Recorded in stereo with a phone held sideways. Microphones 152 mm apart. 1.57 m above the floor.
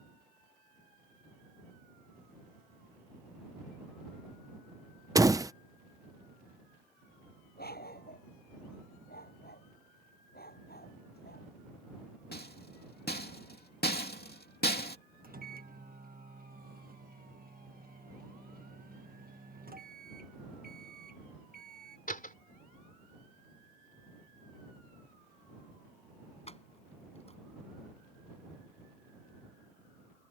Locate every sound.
5.2 s a door slam: 20° right (ahead or behind)
7.6 s a dog barking: 75° left (ahead or behind)
12.3 s a rattle: 80° left
15.2 s a microwave: 65° right (ahead or behind)
22.1 s a door slam: 60° left (ahead or behind)
26.5 s keys jangling: 40° left (ahead or behind)